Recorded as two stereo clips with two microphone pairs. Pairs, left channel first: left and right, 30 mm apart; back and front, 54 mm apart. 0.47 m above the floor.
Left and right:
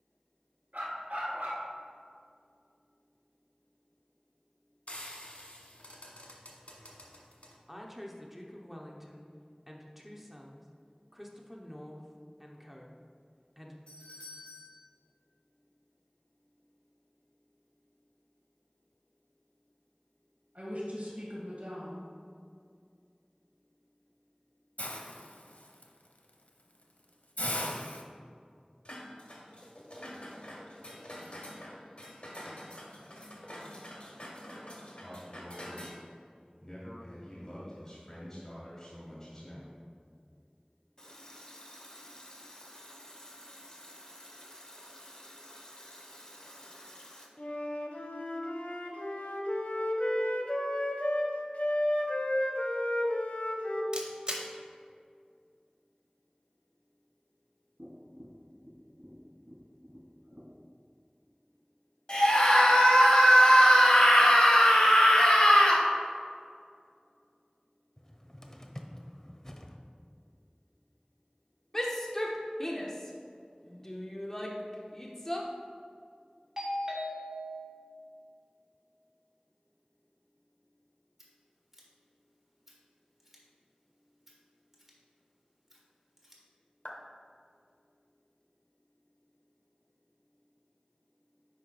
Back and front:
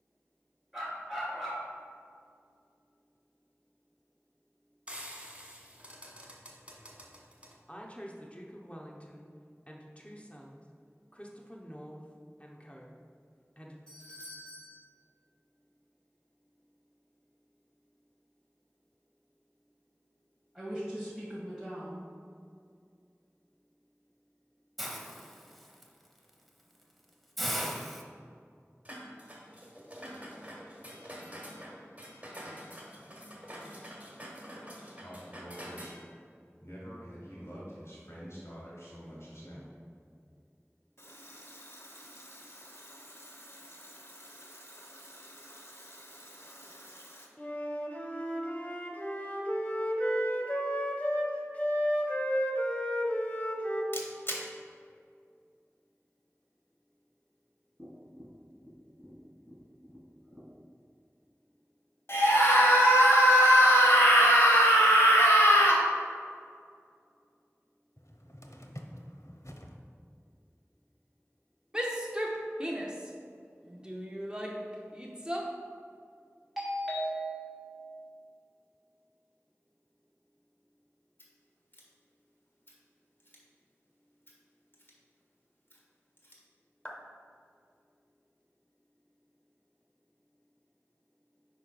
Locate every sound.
0.7 s a dog barking: 85° right, 2.5 m
4.9 s frying: 65° left, 1.2 m
7.7 s a woman speaking: 155° right, 0.8 m
13.9 s a doorbell: 110° left, 2.5 m
20.6 s a woman speaking: 75° right, 2.0 m
24.8 s a hiss: 85° left, 0.7 m
28.9 s dishes clattering: 55° left, 1.3 m
35.0 s a man speaking: 160° left, 1.9 m
41.0 s a running tap: 150° left, 0.9 m
47.4 s a flute: 115° left, 0.8 m
53.9 s a camera shutter: 140° right, 1.0 m
57.8 s tapping: 90° right, 1.7 m
62.1 s a scream: 145° left, 1.9 m
68.0 s a cupboard door: 165° left, 0.6 m
71.7 s a shout: 40° left, 0.7 m
76.6 s a doorbell: 75° right, 1.7 m
81.2 s scissors: 160° right, 1.4 m
86.8 s a clap: 110° left, 1.0 m